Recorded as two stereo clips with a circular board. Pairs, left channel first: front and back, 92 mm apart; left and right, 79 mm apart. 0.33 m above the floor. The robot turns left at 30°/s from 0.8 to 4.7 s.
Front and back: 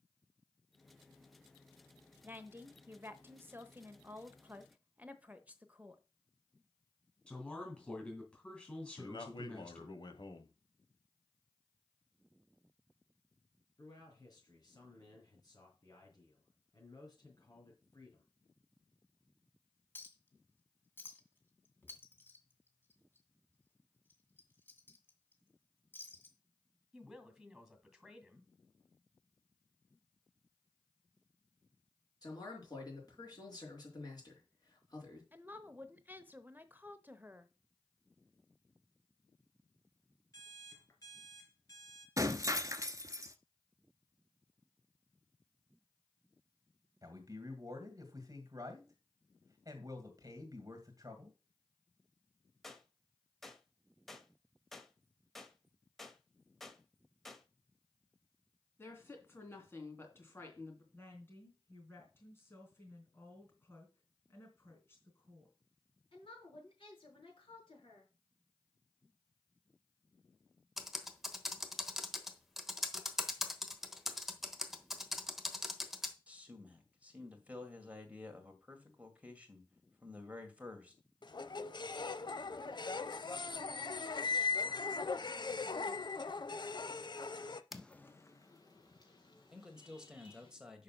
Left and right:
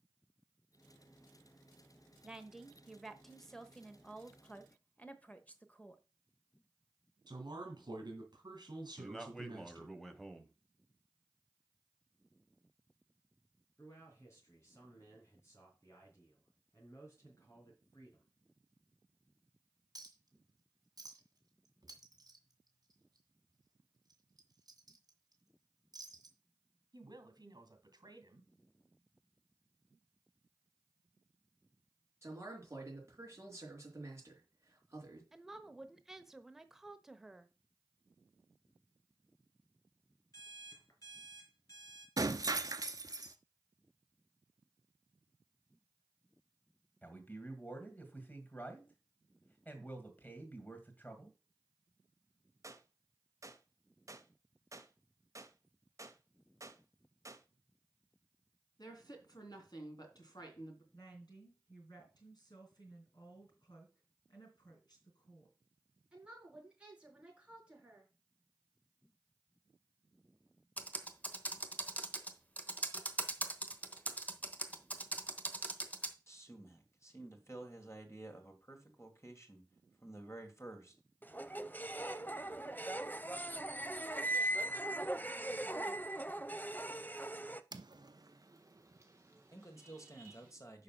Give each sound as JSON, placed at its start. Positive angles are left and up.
{"t": 2.2, "sound": "a woman speaking", "azimuth_deg": -155, "distance_m": 0.9}
{"t": 7.3, "sound": "a man speaking", "azimuth_deg": -75, "distance_m": 3.0}
{"t": 9.0, "sound": "a man speaking", "azimuth_deg": 5, "distance_m": 1.5}
{"t": 13.8, "sound": "a man speaking", "azimuth_deg": 40, "distance_m": 3.0}
{"t": 19.9, "sound": "a clink", "azimuth_deg": -65, "distance_m": 2.0}
{"t": 26.9, "sound": "a woman speaking", "azimuth_deg": -90, "distance_m": 2.0}
{"t": 32.2, "sound": "a man speaking", "azimuth_deg": -40, "distance_m": 4.5}
{"t": 35.3, "sound": "a woman speaking", "azimuth_deg": -165, "distance_m": 0.8}
{"t": 40.3, "sound": "an alarm clock", "azimuth_deg": 50, "distance_m": 3.0}
{"t": 42.2, "sound": "breaking glass", "azimuth_deg": -125, "distance_m": 0.7}
{"t": 47.0, "sound": "a man speaking", "azimuth_deg": 150, "distance_m": 2.0}
{"t": 52.6, "sound": "a gunshot", "azimuth_deg": -85, "distance_m": 1.0}
{"t": 58.8, "sound": "a woman speaking", "azimuth_deg": 65, "distance_m": 3.0}
{"t": 60.9, "sound": "a woman speaking", "azimuth_deg": 65, "distance_m": 4.0}
{"t": 66.1, "sound": "a woman speaking", "azimuth_deg": -15, "distance_m": 5.5}
{"t": 70.8, "sound": "typing on a keyboard", "azimuth_deg": 100, "distance_m": 1.1}
{"t": 76.3, "sound": "a man speaking", "azimuth_deg": 115, "distance_m": 1.9}
{"t": 81.2, "sound": "a squeak", "azimuth_deg": 25, "distance_m": 0.6}
{"t": 87.7, "sound": "footsteps", "azimuth_deg": -90, "distance_m": 0.7}
{"t": 89.5, "sound": "a man speaking", "azimuth_deg": 100, "distance_m": 1.9}